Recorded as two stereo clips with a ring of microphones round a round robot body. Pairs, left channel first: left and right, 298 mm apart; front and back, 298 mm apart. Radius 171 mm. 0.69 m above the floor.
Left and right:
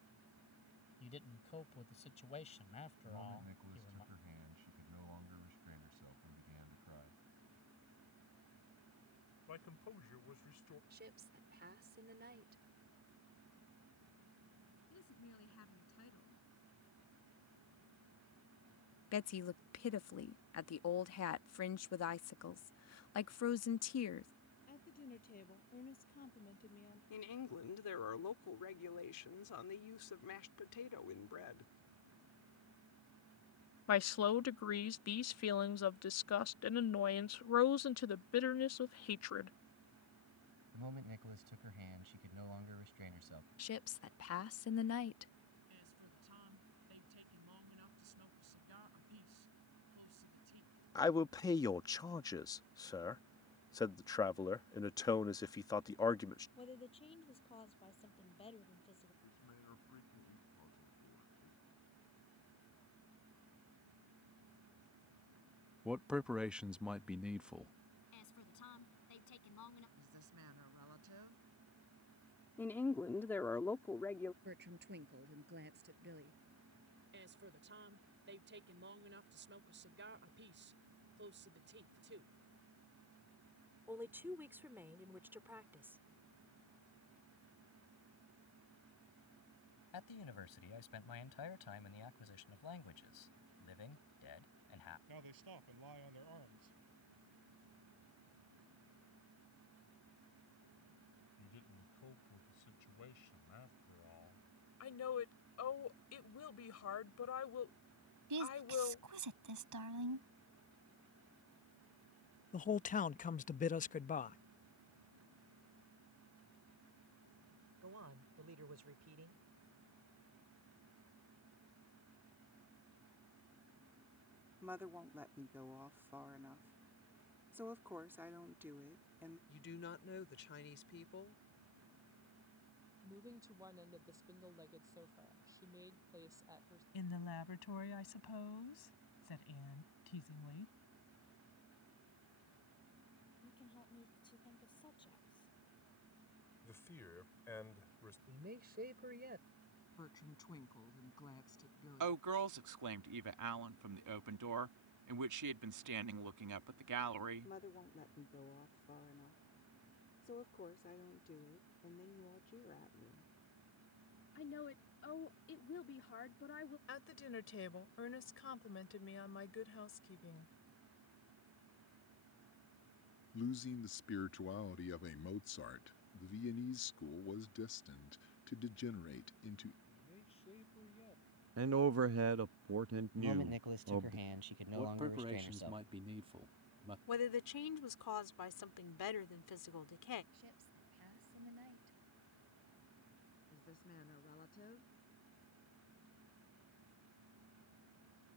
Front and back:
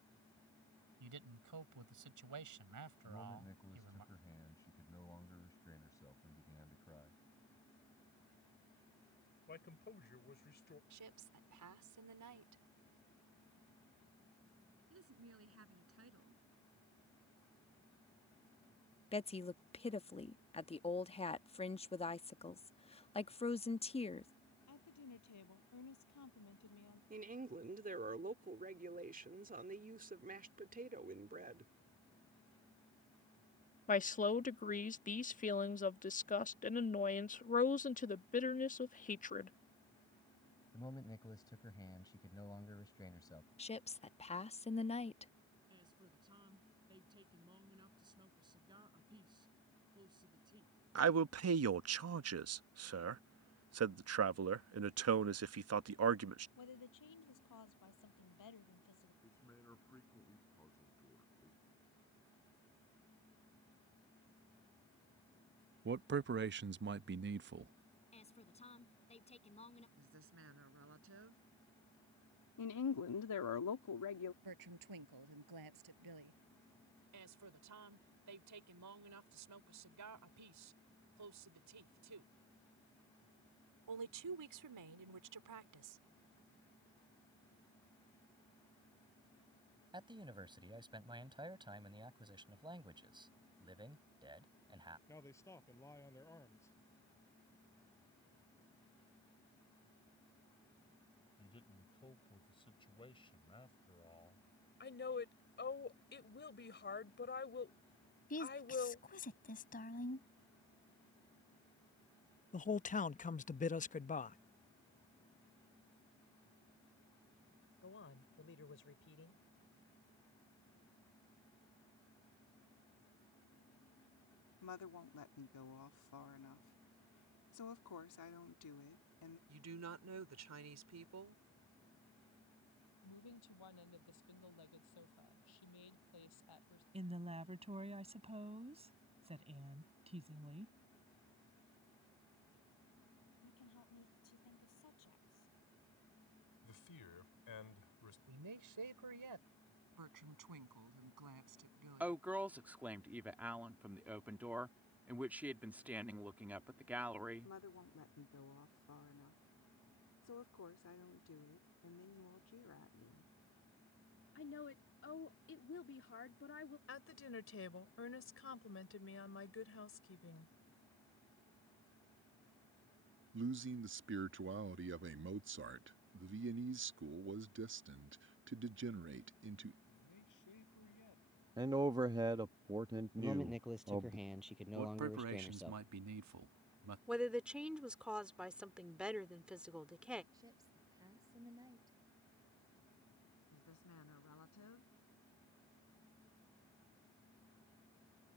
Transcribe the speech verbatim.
You didn't cope with the situation after all. The moment Nicholas took her hand, she could no longer restrain herself and began to cry. My composure was restored. Ships that pass in the night. He doesn't really have a title. Betsy looked pitifully at the old hat fringed with icicles, like frozen tears. At the dinner table, Ernest complimented me on... In England, there are local regulations on the use of mashed potato in bread. By slow degrees, these feelings of disgust and annoyance rose into the bitterness of hatred. The moment Nicholas took her hand, she could no longer restrain herself. Ships that pass in the night. As for the time, they'd taken long enough to smoke a cigar apiece, close to the teeth. I will pay your charges, sir, said the traveler, in a tone as if he thought the argument... Whether the change was caused by something better than physical... This matter frequently puzzled Lord Hastings. What preparations might be needful? As for the time, they've taken long enough... Is this man a relative? In England, there are local regulations... Bertram twinkled and glanced at Billy. As for the time, they've taken long enough to smoke a cigar apiece, close to the teeth, too. Only two weeks remain in which to practice. At the university, I spent my entire time in the acquisition of languages, living, dead, and happy. Now they stop and lie on their arms. You didn't cope with the situation after all. I know it. Oh, it will be hard, but I will... He's I will... exquisite, this darling. The whole town comes to bid us goodbye. Go on, the leader was repeating. Mother won't let me go off far enough. So of course I don't do it, and... You do not know the Chinese people? Moving to one end of the spindle-legged sofa, she made place at her... In the laboratory, I suppose? Said Anne, teasingly. You can help me to think of subjects. The fear and... We may save her yet. Bertram twinkled and glanced at Billy. Oh, girls, exclaimed Eva Allen from the open door, in which she had been standing looking up at the gallery. Mother won't let me go off far enough. So of course I don't do it, and then you all jeer at me. I know it. Oh, it will be hard, but I will... At the dinner table, Ernest complimented me on my good housekeeping. Losing the spirituality of a Mozart, the Viennese school was destined to degenerate into... And overhead a portent new... The moment Nicholas took her hand, she could no longer restrain herself. What preparations might be needful? But whether the change was caused by something better than physical decay. Ships that pass in the night. Is this man a relative?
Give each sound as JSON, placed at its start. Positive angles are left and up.
{"t": 1.0, "sound": "a man speaking", "azimuth_deg": 160}
{"t": 3.0, "sound": "a man speaking", "azimuth_deg": -80}
{"t": 9.5, "sound": "a man speaking", "azimuth_deg": 55}
{"t": 10.9, "sound": "a woman speaking", "azimuth_deg": -150}
{"t": 14.9, "sound": "a woman speaking", "azimuth_deg": 135}
{"t": 19.1, "sound": "a woman speaking", "azimuth_deg": 70}
{"t": 24.7, "sound": "a woman speaking", "azimuth_deg": 30}
{"t": 27.1, "sound": "a woman speaking", "azimuth_deg": 115}
{"t": 33.9, "sound": "a woman speaking", "azimuth_deg": 60}
{"t": 40.7, "sound": "a man speaking", "azimuth_deg": -80}
{"t": 43.6, "sound": "a woman speaking", "azimuth_deg": 65}
{"t": 45.7, "sound": "a woman speaking", "azimuth_deg": -105}
{"t": 51.0, "sound": "a man speaking", "azimuth_deg": 165}
{"t": 56.6, "sound": "a woman speaking", "azimuth_deg": 20}
{"t": 59.2, "sound": "a man speaking", "azimuth_deg": 80}
{"t": 65.8, "sound": "a man speaking", "azimuth_deg": -175}
{"t": 68.1, "sound": "a woman speaking", "azimuth_deg": 70}
{"t": 70.0, "sound": "a woman speaking", "azimuth_deg": -125}
{"t": 72.6, "sound": "a woman speaking", "azimuth_deg": 5}
{"t": 74.4, "sound": "a woman speaking", "azimuth_deg": -150}
{"t": 77.1, "sound": "a woman speaking", "azimuth_deg": -145}
{"t": 83.9, "sound": "a woman speaking", "azimuth_deg": -175}
{"t": 89.9, "sound": "a man speaking", "azimuth_deg": 105}
{"t": 95.1, "sound": "a man speaking", "azimuth_deg": -80}
{"t": 101.4, "sound": "a man speaking", "azimuth_deg": 75}
{"t": 104.8, "sound": "a woman speaking", "azimuth_deg": 55}
{"t": 108.3, "sound": "a woman speaking", "azimuth_deg": -65}
{"t": 112.5, "sound": "a man speaking", "azimuth_deg": 45}
{"t": 117.8, "sound": "a man speaking", "azimuth_deg": -55}
{"t": 124.6, "sound": "a woman speaking", "azimuth_deg": -5}
{"t": 129.5, "sound": "a woman speaking", "azimuth_deg": 145}
{"t": 133.0, "sound": "a woman speaking", "azimuth_deg": -10}
{"t": 136.9, "sound": "a woman speaking", "azimuth_deg": 110}
{"t": 143.4, "sound": "a woman speaking", "azimuth_deg": 15}
{"t": 146.6, "sound": "a man speaking", "azimuth_deg": 10}
{"t": 148.3, "sound": "a man speaking", "azimuth_deg": -155}
{"t": 149.9, "sound": "a woman speaking", "azimuth_deg": 170}
{"t": 152.0, "sound": "a woman speaking", "azimuth_deg": -95}
{"t": 157.4, "sound": "a woman speaking", "azimuth_deg": 30}
{"t": 164.3, "sound": "a woman speaking", "azimuth_deg": 45}
{"t": 166.9, "sound": "a woman speaking", "azimuth_deg": 45}
{"t": 173.3, "sound": "a man speaking", "azimuth_deg": 135}
{"t": 179.9, "sound": "a man speaking", "azimuth_deg": 20}
{"t": 181.6, "sound": "a man speaking", "azimuth_deg": -105}
{"t": 183.2, "sound": "a man speaking", "azimuth_deg": -90}
{"t": 184.8, "sound": "a man speaking", "azimuth_deg": -160}
{"t": 187.1, "sound": "a woman speaking", "azimuth_deg": 95}
{"t": 190.3, "sound": "a woman speaking", "azimuth_deg": -100}
{"t": 193.5, "sound": "a woman speaking", "azimuth_deg": 30}